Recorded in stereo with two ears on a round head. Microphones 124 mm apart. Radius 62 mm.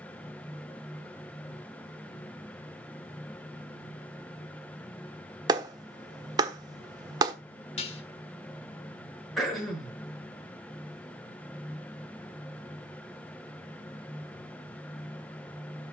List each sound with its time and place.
5.5 s a clap: 30° right (ahead or behind), 1.3 m
7.8 s dishes clattering: 45° left (ahead or behind), 1.5 m
9.4 s throat clearing: centre (ahead or behind), 5.5 m